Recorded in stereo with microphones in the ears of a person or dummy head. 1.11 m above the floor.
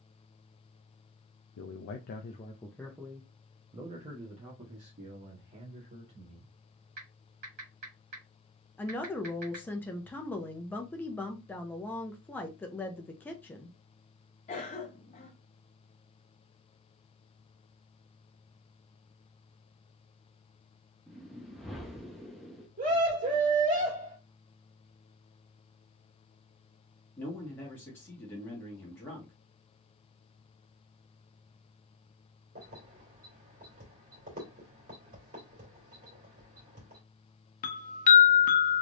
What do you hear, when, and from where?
1.6 s a man speaking: 75° left (ahead or behind), 0.6 m; by 6.5 s 40° right (ahead or behind), 2.5 m
7.0 s typing on a keyboard: 50° right (ahead or behind), 2 m
8.8 s a woman speaking: 5° left (ahead or behind), 0.7 m
14.5 s a cough: 30° left (ahead or behind), 0.9 m
21.1 s a whoosh: centre (ahead or behind), 0.6 m
22.8 s a scream: 35° right (ahead or behind), 2 m
27.2 s a man speaking: 5° left (ahead or behind), 1.5 m
32.5 s keys jangling: 35° right (ahead or behind), 2 m
37.6 s a chime: 40° left (ahead or behind), 0.6 m